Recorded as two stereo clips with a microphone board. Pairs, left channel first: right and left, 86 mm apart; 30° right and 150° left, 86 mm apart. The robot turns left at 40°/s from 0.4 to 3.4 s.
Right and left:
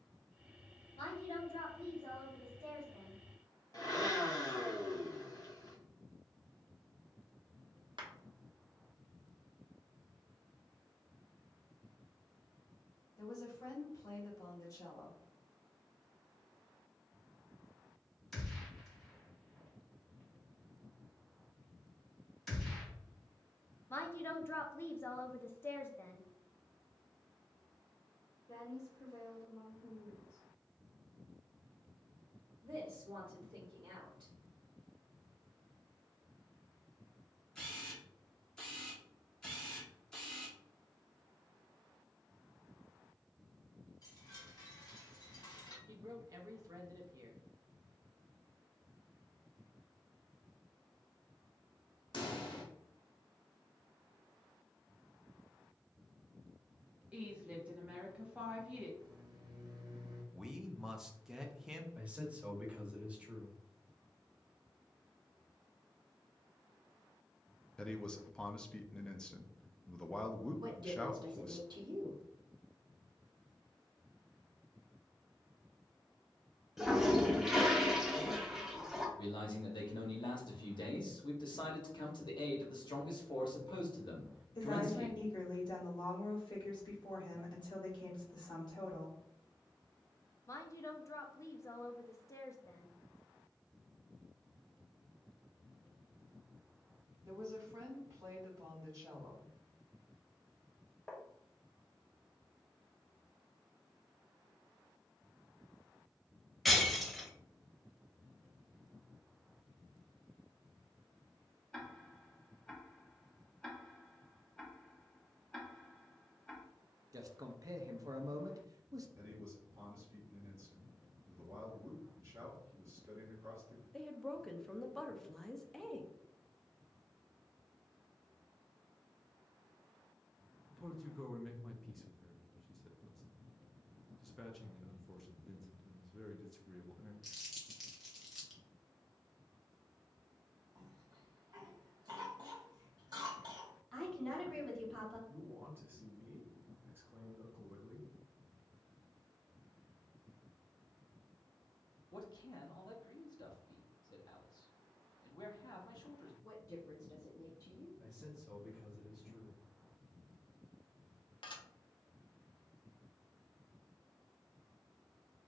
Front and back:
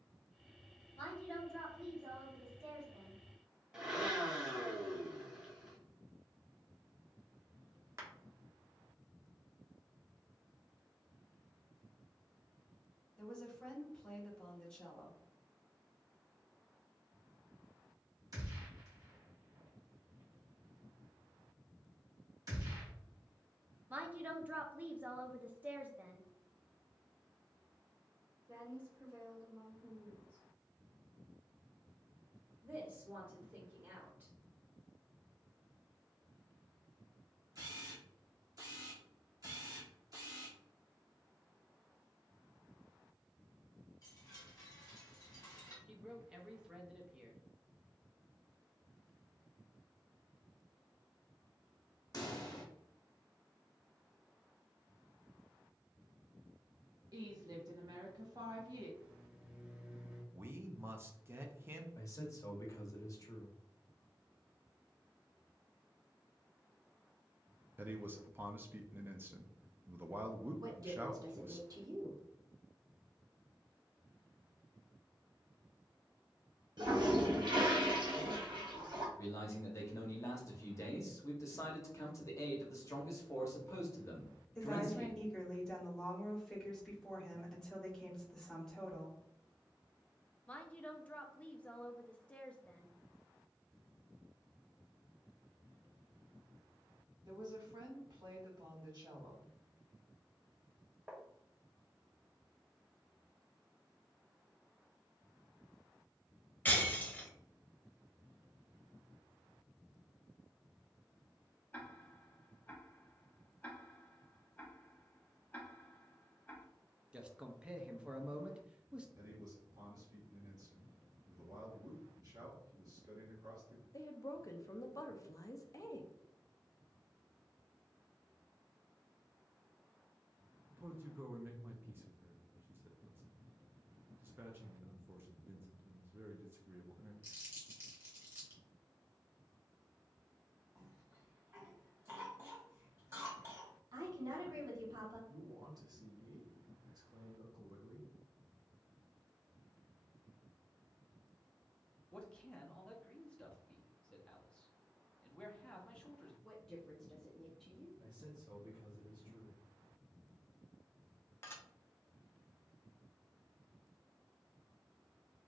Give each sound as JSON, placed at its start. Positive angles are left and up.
{"t": 1.0, "sound": "a woman speaking", "azimuth_deg": -80, "distance_m": 1.4}
{"t": 3.7, "sound": "a blender", "azimuth_deg": -130, "distance_m": 1.3}
{"t": 8.0, "sound": "a clap", "azimuth_deg": 100, "distance_m": 0.8}
{"t": 13.2, "sound": "a woman speaking", "azimuth_deg": -105, "distance_m": 1.3}
{"t": 18.3, "sound": "a gunshot", "azimuth_deg": -175, "distance_m": 1.5}
{"t": 23.9, "sound": "a woman speaking", "azimuth_deg": -145, "distance_m": 0.6}
{"t": 28.5, "sound": "a woman speaking", "azimuth_deg": -145, "distance_m": 2.0}
{"t": 32.6, "sound": "a woman speaking", "azimuth_deg": 100, "distance_m": 1.1}
{"t": 37.5, "sound": "a camera shutter", "azimuth_deg": -170, "distance_m": 1.2}
{"t": 44.0, "sound": "a chime", "azimuth_deg": -65, "distance_m": 1.2}
{"t": 45.9, "sound": "a man speaking", "azimuth_deg": 75, "distance_m": 0.6}
{"t": 52.1, "sound": "a pop", "azimuth_deg": -75, "distance_m": 0.9}
{"t": 57.1, "sound": "a woman speaking", "azimuth_deg": 160, "distance_m": 1.1}
{"t": 59.0, "sound": "a microwave", "azimuth_deg": 75, "distance_m": 0.7}
{"t": 60.3, "sound": "a man speaking", "azimuth_deg": 170, "distance_m": 0.5}
{"t": 62.0, "sound": "a man speaking", "azimuth_deg": 15, "distance_m": 0.8}
{"t": 67.8, "sound": "a man speaking", "azimuth_deg": -165, "distance_m": 0.5}
{"t": 70.6, "sound": "a woman speaking", "azimuth_deg": 110, "distance_m": 1.1}
{"t": 76.8, "sound": "a toilet flushing", "azimuth_deg": 175, "distance_m": 0.9}
{"t": 79.2, "sound": "a man speaking", "azimuth_deg": -80, "distance_m": 1.0}
{"t": 84.5, "sound": "a woman speaking", "azimuth_deg": -115, "distance_m": 1.5}
{"t": 90.5, "sound": "a woman speaking", "azimuth_deg": -95, "distance_m": 0.6}
{"t": 97.2, "sound": "a woman speaking", "azimuth_deg": 125, "distance_m": 2.0}
{"t": 101.1, "sound": "tapping", "azimuth_deg": -155, "distance_m": 0.6}
{"t": 106.7, "sound": "breaking glass", "azimuth_deg": 0, "distance_m": 0.5}
{"t": 111.7, "sound": "ticking", "azimuth_deg": -25, "distance_m": 0.7}
{"t": 117.1, "sound": "a man speaking", "azimuth_deg": 80, "distance_m": 0.5}
{"t": 119.2, "sound": "a man speaking", "azimuth_deg": 135, "distance_m": 1.7}
{"t": 123.9, "sound": "a woman speaking", "azimuth_deg": -5, "distance_m": 0.5}
{"t": 130.7, "sound": "a man speaking", "azimuth_deg": -175, "distance_m": 0.5}
{"t": 137.2, "sound": "crumpling", "azimuth_deg": 180, "distance_m": 1.2}
{"t": 140.8, "sound": "a cough", "azimuth_deg": 100, "distance_m": 1.2}
{"t": 143.9, "sound": "a woman speaking", "azimuth_deg": -175, "distance_m": 1.4}
{"t": 145.3, "sound": "a man speaking", "azimuth_deg": 145, "distance_m": 0.9}
{"t": 152.1, "sound": "a man speaking", "azimuth_deg": -105, "distance_m": 0.8}
{"t": 156.4, "sound": "a woman speaking", "azimuth_deg": -115, "distance_m": 0.7}
{"t": 158.0, "sound": "a man speaking", "azimuth_deg": 180, "distance_m": 1.3}
{"t": 161.4, "sound": "dishes clattering", "azimuth_deg": -90, "distance_m": 0.6}